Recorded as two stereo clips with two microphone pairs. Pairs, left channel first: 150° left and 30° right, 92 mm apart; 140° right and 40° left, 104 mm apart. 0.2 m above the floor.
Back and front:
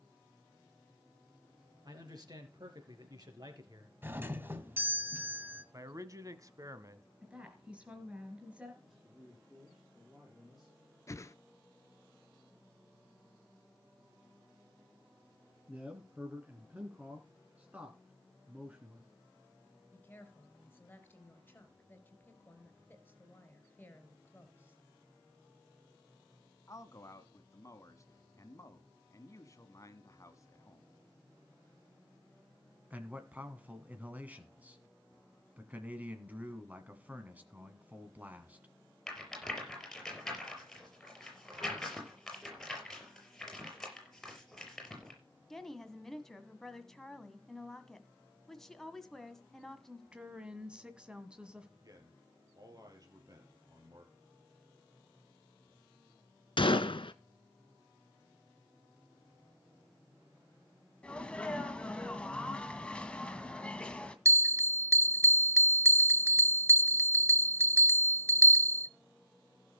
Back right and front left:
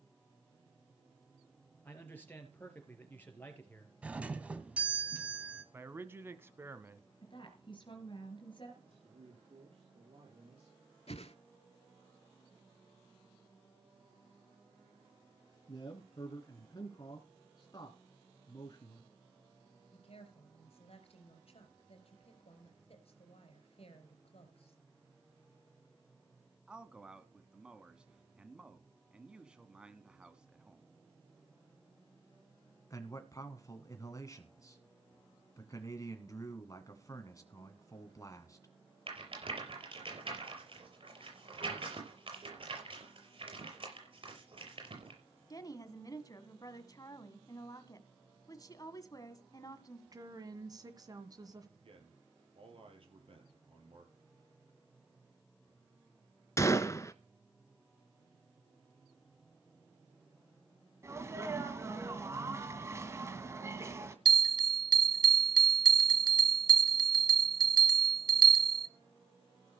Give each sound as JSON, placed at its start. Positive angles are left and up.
{"t": 1.9, "sound": "a man speaking", "azimuth_deg": -65, "distance_m": 3.5}
{"t": 4.0, "sound": "a doorbell", "azimuth_deg": -15, "distance_m": 1.5}
{"t": 5.7, "sound": "a man speaking", "azimuth_deg": -10, "distance_m": 1.2}
{"t": 7.2, "sound": "a woman speaking", "azimuth_deg": -105, "distance_m": 4.0}
{"t": 8.8, "sound": "a man speaking", "azimuth_deg": 60, "distance_m": 4.0}
{"t": 11.1, "sound": "a whoosh", "azimuth_deg": -150, "distance_m": 0.7}
{"t": 15.7, "sound": "a man speaking", "azimuth_deg": -95, "distance_m": 2.5}
{"t": 19.9, "sound": "a woman speaking", "azimuth_deg": -140, "distance_m": 4.0}
{"t": 26.7, "sound": "a man speaking", "azimuth_deg": 120, "distance_m": 1.5}
{"t": 32.9, "sound": "a man speaking", "azimuth_deg": -95, "distance_m": 1.8}
{"t": 39.1, "sound": "a rattle", "azimuth_deg": 65, "distance_m": 5.0}
{"t": 45.5, "sound": "a woman speaking", "azimuth_deg": -125, "distance_m": 1.7}
{"t": 50.1, "sound": "a woman speaking", "azimuth_deg": 45, "distance_m": 1.7}
{"t": 51.8, "sound": "a man speaking", "azimuth_deg": 20, "distance_m": 4.0}
{"t": 56.6, "sound": "a gunshot", "azimuth_deg": 165, "distance_m": 0.9}
{"t": 61.0, "sound": "a sneeze", "azimuth_deg": 80, "distance_m": 1.8}
{"t": 64.2, "sound": "a bell", "azimuth_deg": 20, "distance_m": 0.6}